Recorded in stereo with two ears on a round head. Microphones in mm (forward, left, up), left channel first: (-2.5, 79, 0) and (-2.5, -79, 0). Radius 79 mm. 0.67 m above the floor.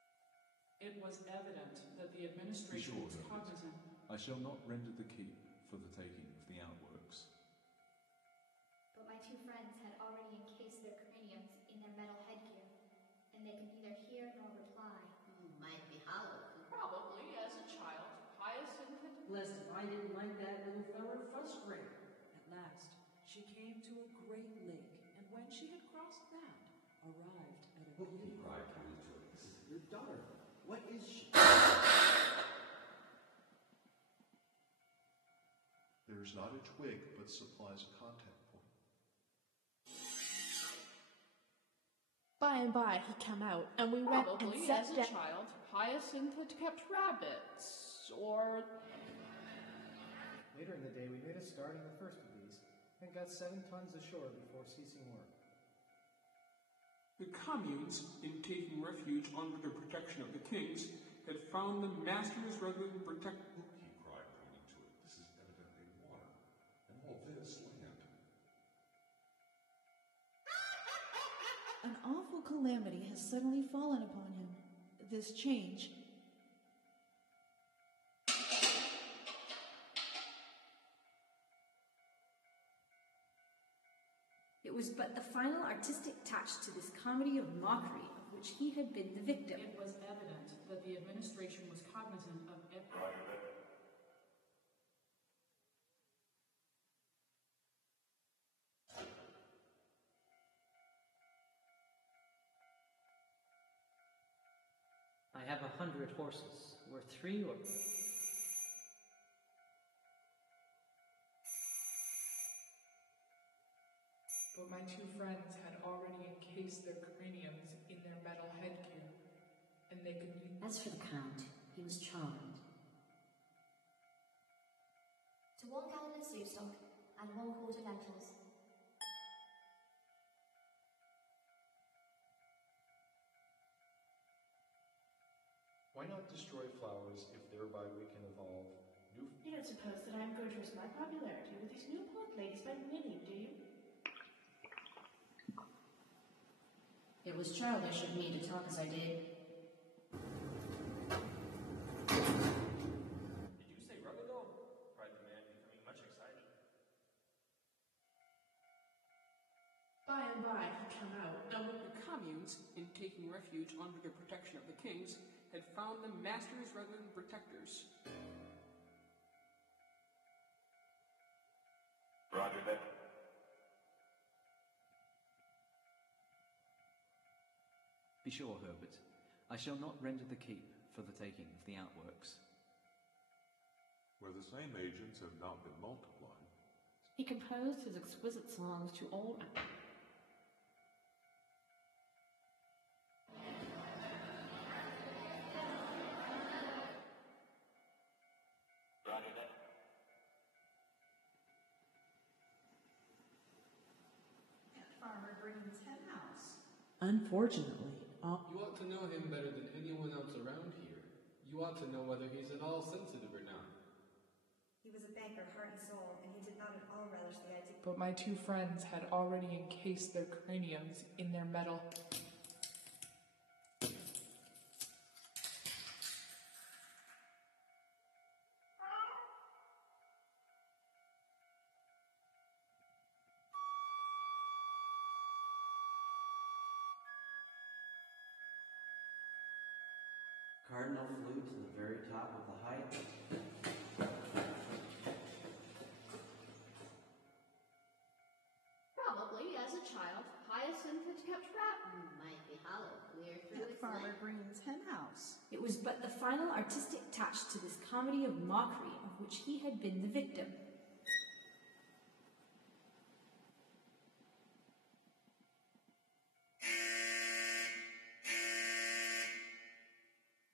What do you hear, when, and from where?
0.8 s a woman speaking: 50° right (ahead or behind), 2.5 m
2.7 s a man speaking: 25° left (ahead or behind), 1.1 m
8.9 s a woman speaking: 65° right (ahead or behind), 1.7 m
15.3 s a woman speaking: 75° right (ahead or behind), 4 m
16.7 s a woman speaking: 40° right (ahead or behind), 4 m
19.3 s a woman speaking: 50° left (ahead or behind), 3.5 m
22.3 s a woman speaking: 60° right (ahead or behind), 1.5 m
28.0 s a man speaking: 35° right (ahead or behind), 3.5 m
29.7 s a man speaking: 30° left (ahead or behind), 1.5 m
31.3 s breathing: 50° right (ahead or behind), 1.2 m
36.1 s a man speaking: 30° right (ahead or behind), 1.3 m
39.9 s a zipper: 30° right (ahead or behind), 1.9 m
42.4 s a woman speaking: 30° right (ahead or behind), 0.5 m
44.1 s a woman speaking: 35° left (ahead or behind), 0.8 m
48.7 s a microwave: 55° right (ahead or behind), 1.0 m
50.5 s a man speaking: 20° left (ahead or behind), 1.1 m
57.2 s a man speaking: 15° left (ahead or behind), 1.5 m
63.5 s a man speaking: 50° right (ahead or behind), 3 m
70.5 s laughter: 55° right (ahead or behind), 2.5 m
71.8 s a woman speaking: 35° right (ahead or behind), 0.8 m
78.3 s crushing: centre (ahead or behind), 6 m
84.6 s a woman speaking: 55° left (ahead or behind), 1.1 m
89.6 s a woman speaking: 10° right (ahead or behind), 3.5 m
92.9 s a man speaking: 75° right (ahead or behind), 6 m
98.9 s a microwave: 20° right (ahead or behind), 3 m
105.3 s a man speaking: centre (ahead or behind), 1.0 m
107.6 s a doorbell: 20° right (ahead or behind), 3.5 m
114.5 s a woman speaking: 60° left (ahead or behind), 2.5 m
120.6 s a woman speaking: 15° right (ahead or behind), 1.5 m
125.6 s a woman speaking: 20° right (ahead or behind), 4.5 m
129.0 s a clink: 10° left (ahead or behind), 1.0 m
135.9 s a man speaking: 5° right (ahead or behind), 3 m
139.4 s a woman speaking: 35° right (ahead or behind), 3 m
144.1 s a gasp: 15° left (ahead or behind), 0.5 m
147.2 s a woman speaking: 25° left (ahead or behind), 1.4 m
150.1 s a buzzer: 20° right (ahead or behind), 0.7 m
153.6 s a man speaking: 20° right (ahead or behind), 3.5 m
160.1 s a woman speaking: 65° right (ahead or behind), 4.5 m
161.8 s a man speaking: 15° right (ahead or behind), 1.1 m
168.1 s a piano: 10° right (ahead or behind), 4 m
172.3 s a man speaking: 20° right (ahead or behind), 1.0 m
178.2 s a man speaking: 5° right (ahead or behind), 0.7 m
184.2 s a man speaking: 20° left (ahead or behind), 0.9 m
187.2 s a woman speaking: 40° right (ahead or behind), 0.9 m
189.6 s a cupboard door: 35° left (ahead or behind), 1.6 m
193.3 s a microwave: 20° right (ahead or behind), 1.0 m
199.1 s a man speaking: 35° left (ahead or behind), 1.3 m
204.7 s a woman speaking: 15° right (ahead or behind), 4.5 m
207.0 s a woman speaking: 25° right (ahead or behind), 0.6 m
208.5 s a man speaking: 35° right (ahead or behind), 2.5 m
214.8 s a woman speaking: 55° left (ahead or behind), 2.5 m
217.8 s a woman speaking: 30° right (ahead or behind), 0.9 m
221.9 s chewing: 35° left (ahead or behind), 0.9 m
225.4 s crushing: 60° right (ahead or behind), 4.5 m
228.8 s a cat meowing: 70° left (ahead or behind), 1.0 m
233.5 s a flute: 60° right (ahead or behind), 0.5 m
237.1 s a flute: 65° left (ahead or behind), 1.0 m
240.6 s a man speaking: 65° right (ahead or behind), 2.5 m
242.9 s running footsteps: 75° right (ahead or behind), 3 m; by 246.9 s 80° right, 5.5 m
249.0 s a woman speaking: 45° left (ahead or behind), 1.3 m
251.8 s a woman speaking: centre (ahead or behind), 1.8 m
253.5 s a woman speaking: 20° right (ahead or behind), 0.6 m
255.5 s a woman speaking: 35° right (ahead or behind), 1.2 m
261.1 s a violin: 15° left (ahead or behind), 0.7 m
266.6 s an alarm: 15° left (ahead or behind), 2.5 m